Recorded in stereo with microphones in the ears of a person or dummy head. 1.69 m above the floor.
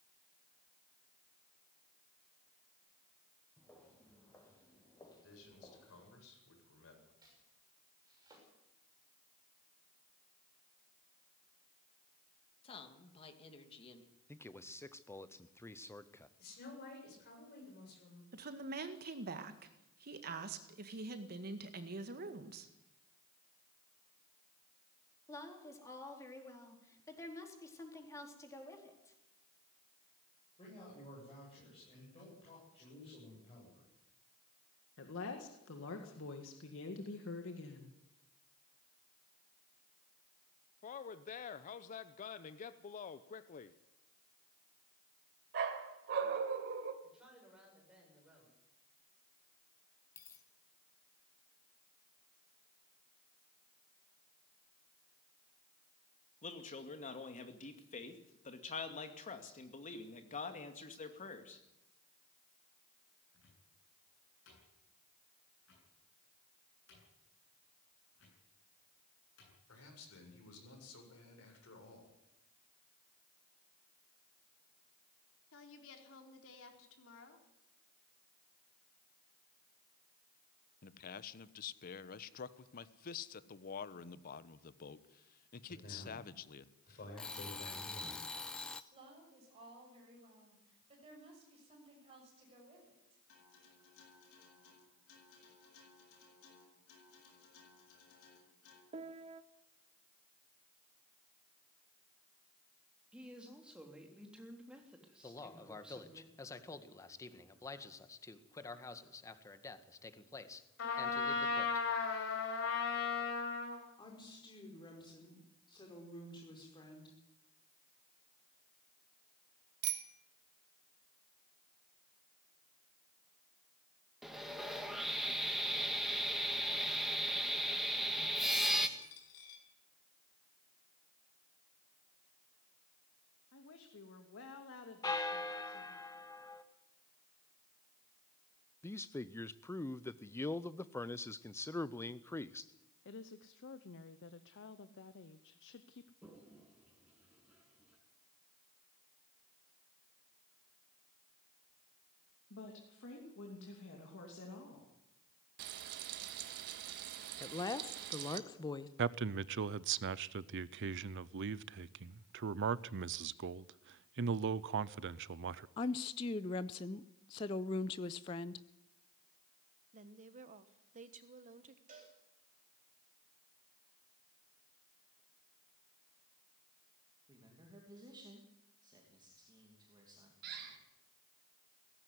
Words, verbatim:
Additions to Congress, which were met. Some by energy and... I think it was six bullets and three sword cuts. Snow White is probably the most removed. But when the man came back, he asked if he had been into any of the rooms. Love is all very well, but there must be something else to go with it. Bring out your vouchers and don't talk Jerusalem power. At last, the lark's voice began to be heard again. Forward there! How's that gun? And get below, quickly! We're trotting around the bend in the road. Little children not only have a deep faith, but a childlike trust in believing that God answers their prayers. Perhaps then he was not so bad after all. Shall you be at home the day after tomorrow? In a passion of despair, I struck with my fists at the water in the bottom of the boat and kicked savagely at the fire. Love is all very well, but there must be something else to go with it. He is also lately turned Methodist. The law of our village, as I told you last evening, obliges us to quit our houses after a death has taken place, and to leave the court. I'm Stu Remsen, said O'Roon to his friend. I wish we were well out of this. These figures prove that the yield of the furnace is considerably increased. It is extraordinary that a child of that age should keep... But Frank wouldn't have had a horse at all. At last, the lark's voice... Captain Mitchell had snatched at the occasion of leave-taking to remark to Missus Gold in a low, confidential mutter. I'm Stu Remsen, said O'Roon to his friend. Then they were off, they two alone together. Remember her position, said Missus Dean to her son.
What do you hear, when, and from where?
3.6 s footsteps: 10° left (ahead or behind), 5.5 m; by 6.2 s 35° left (ahead or behind), 3 m
5.2 s a man speaking: 85° left, 7.5 m
7.2 s chopping: 20° right (ahead or behind), 6.5 m
12.6 s a woman speaking: 35° left (ahead or behind), 3 m
14.3 s a man speaking: 10° left (ahead or behind), 1.0 m
16.4 s a woman speaking: 55° left (ahead or behind), 8 m
18.3 s a woman speaking: 55° right (ahead or behind), 1.9 m
25.3 s a woman speaking: 15° left (ahead or behind), 4 m
30.6 s a man speaking: 30° left (ahead or behind), 10 m
35.0 s a woman speaking: 70° left (ahead or behind), 1.9 m
40.8 s a woman speaking: 40° left (ahead or behind), 0.8 m
45.5 s a dog barking: 55° right (ahead or behind), 2.5 m
47.0 s a man speaking: 5° right (ahead or behind), 8 m
50.2 s a dropped coin: 15° left (ahead or behind), 3.5 m
56.4 s a man speaking: 40° left (ahead or behind), 2.5 m
63.3 s a cupboard door: 70° left (ahead or behind), 8 m
69.7 s a man speaking: 90° left, 8 m
75.5 s a woman speaking: 75° left (ahead or behind), 4 m
80.8 s a man speaking: 50° left (ahead or behind), 1.2 m
85.7 s a man speaking: 50° left (ahead or behind), 6 m
87.2 s an alarm clock: 5° left (ahead or behind), 0.8 m
88.9 s a woman speaking: 35° right (ahead or behind), 7.5 m
93.3 s a guitar: 80° left, 9 m
98.9 s a piano: 35° right (ahead or behind), 0.9 m
103.1 s a woman speaking: 5° right (ahead or behind), 3.5 m
105.2 s a man speaking: 20° left (ahead or behind), 1.8 m
110.8 s a trumpet: 75° left (ahead or behind), 5.5 m
114.0 s a woman speaking: 20° left (ahead or behind), 5 m
119.8 s a bicycle bell: 60° right (ahead or behind), 2.5 m
124.2 s sawing: centre (ahead or behind), 2 m
129.0 s a dropped coin: 75° left (ahead or behind), 5 m
133.5 s a woman speaking: 75° left (ahead or behind), 2.0 m
135.0 s a bell: 15° left (ahead or behind), 1.1 m
138.8 s a man speaking: 15° left (ahead or behind), 0.7 m
143.1 s a woman speaking: 70° left (ahead or behind), 0.9 m
146.2 s a toilet flushing: 5° right (ahead or behind), 4 m
152.5 s a woman speaking: 70° left (ahead or behind), 3 m
155.6 s frying: 60° right (ahead or behind), 1.5 m
157.4 s a woman speaking: 20° left (ahead or behind), 0.9 m
159.0 s a man speaking: 65° right (ahead or behind), 0.6 m
165.8 s a woman speaking: 20° left (ahead or behind), 0.6 m
169.9 s a woman speaking: 45° right (ahead or behind), 1.3 m
171.9 s a cowbell: 40° right (ahead or behind), 4 m
177.3 s a man speaking: 25° right (ahead or behind), 3 m
180.4 s a bird: 60° right (ahead or behind), 4 m